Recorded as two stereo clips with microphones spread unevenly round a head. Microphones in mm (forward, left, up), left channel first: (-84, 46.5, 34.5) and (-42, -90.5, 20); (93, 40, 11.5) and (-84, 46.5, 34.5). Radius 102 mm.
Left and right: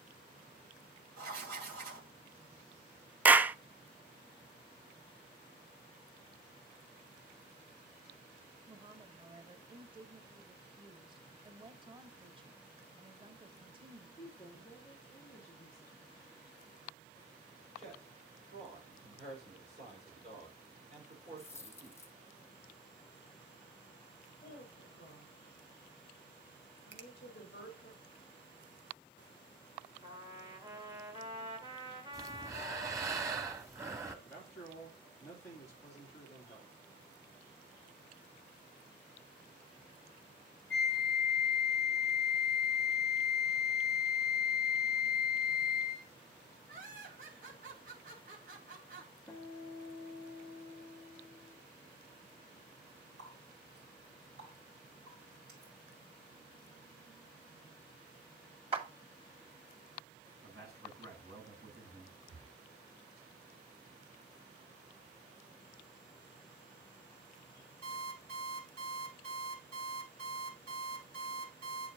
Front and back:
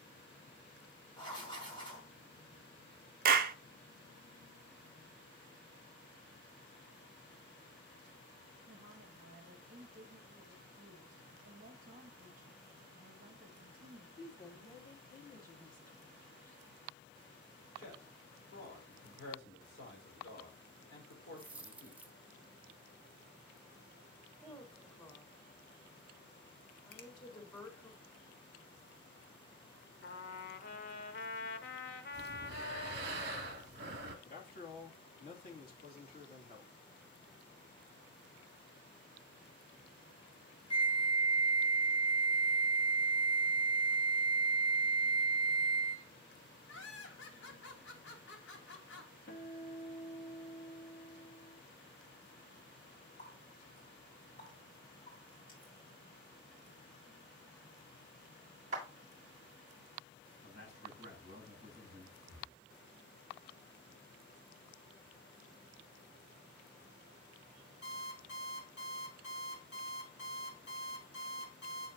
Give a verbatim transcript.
Muhammad, however, indignantly refused and went on preaching, and the thunder continued. He's the living image of himself. Just broad in comparison to the size of the dog, and proportionally each. Oh, God. I need to divert her. After all, nothing is pleasanter than health. Regret welled up within him.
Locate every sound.
1.2 s writing: 75° right, 2.5 m
3.2 s a clap: 145° right, 0.5 m
8.7 s a woman speaking: 125° right, 1.4 m
14.2 s a woman speaking: 35° left, 3 m
17.8 s a man speaking: 20° right, 4.5 m
21.4 s a dropped coin: 130° left, 0.6 m
24.4 s a woman speaking: 65° left, 4 m
26.9 s a finger snap: 55° right, 0.9 m
30.0 s a trumpet: 10° right, 1.0 m
32.1 s breathing: 145° right, 1.2 m
34.2 s a man speaking: 30° left, 2.5 m
40.7 s a flute: 65° left, 1.9 m
46.7 s laughter: 30° right, 3 m
49.3 s a guitar: 20° left, 1.8 m
53.2 s a running tap: 55° right, 4 m
58.7 s a clap: 125° right, 2 m
60.4 s a man speaking: 30° right, 7 m
62.3 s breathing: 35° right, 4 m
67.8 s an alarm clock: 40° right, 6.5 m